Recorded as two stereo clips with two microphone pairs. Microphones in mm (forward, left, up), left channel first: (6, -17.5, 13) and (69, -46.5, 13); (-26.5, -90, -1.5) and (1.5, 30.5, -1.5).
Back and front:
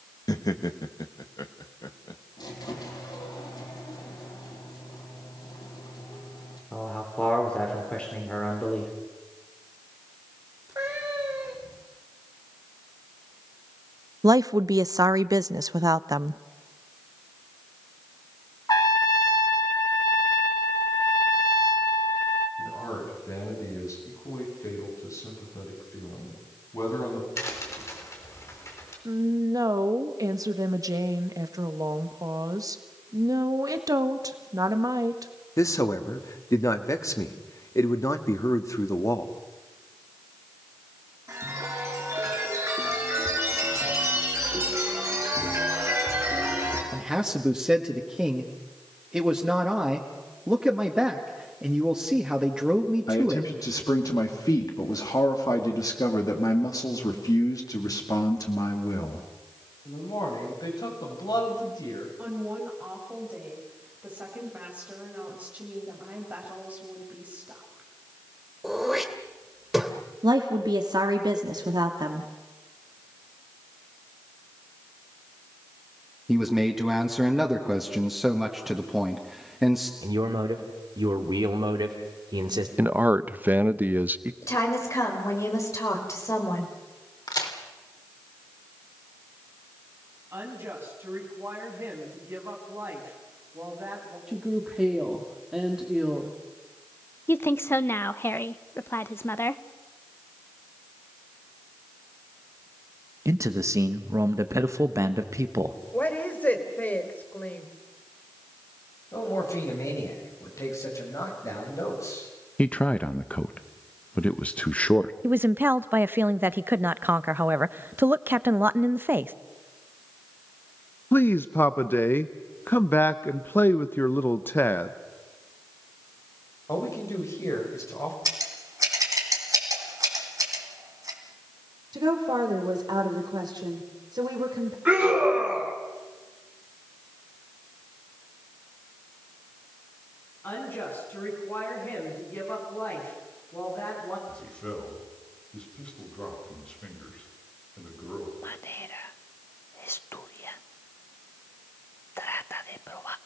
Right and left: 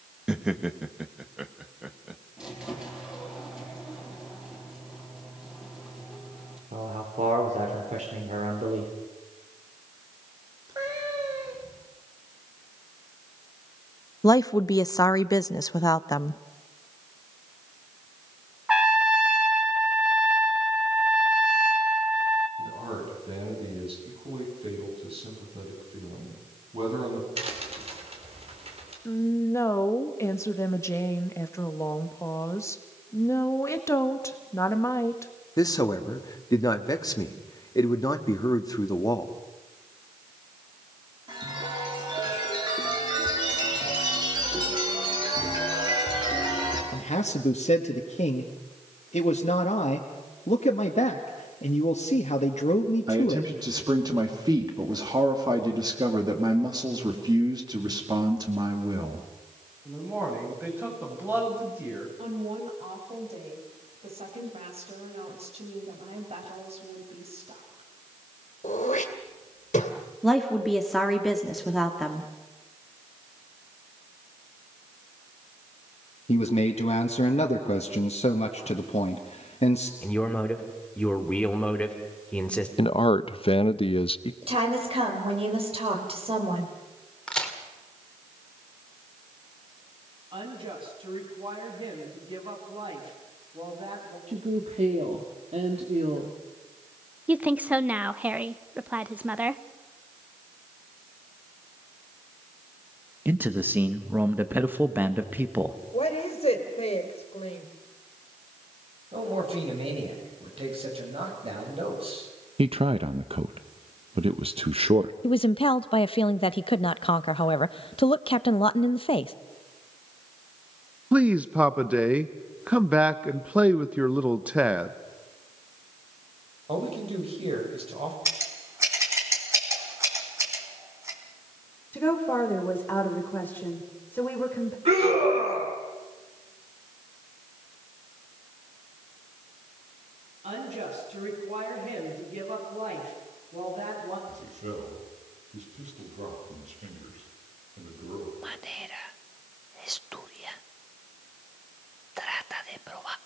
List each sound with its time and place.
0.3 s laughter: 160° left, 1.3 m
2.4 s a squeak: 160° left, 4.5 m
6.7 s a man speaking: 80° left, 3 m
10.7 s a cat meowing: 20° left, 5.5 m
14.2 s a woman speaking: 50° right, 0.5 m
18.7 s a trumpet: 160° left, 1.9 m
22.6 s a man speaking: 115° left, 8 m
27.4 s a crack: 110° left, 4 m
29.1 s a woman speaking: 40° right, 1.5 m
35.6 s a man speaking: 160° right, 1.5 m
41.3 s a chime: 25° left, 6 m
46.9 s a man speaking: 100° right, 1.5 m
53.1 s a man speaking: 130° left, 2 m
59.9 s a man speaking: 150° left, 7 m
62.2 s a woman speaking: 45° left, 6 m
68.6 s throat clearing: 110° right, 2.5 m
70.2 s a woman speaking: 15° right, 1.5 m
76.3 s a man speaking: 105° right, 1.5 m
80.0 s a man speaking: 25° right, 2 m
82.8 s a man speaking: 80° right, 0.7 m
84.4 s a woman speaking: 115° left, 5 m
87.3 s a crack: 175° left, 3 m
90.3 s a woman speaking: 30° left, 6 m
94.3 s a woman speaking: 55° left, 2 m
97.3 s a woman speaking: 145° left, 0.7 m
103.2 s a man speaking: 5° left, 1.1 m
105.9 s a woman speaking: 140° right, 2.5 m
109.1 s a man speaking: 115° left, 7 m
112.6 s a man speaking: 85° left, 0.6 m
115.2 s a woman speaking: 75° right, 0.6 m
121.1 s a man speaking: 150° left, 0.5 m
126.7 s a man speaking: 115° left, 5 m
128.2 s scissors: 10° left, 3 m
131.9 s a woman speaking: 30° right, 3 m
134.8 s a scream: 45° left, 8 m
140.4 s a woman speaking: 95° left, 8.5 m
144.3 s a man speaking: 80° left, 5.5 m
148.4 s whispering: 165° left, 0.7 m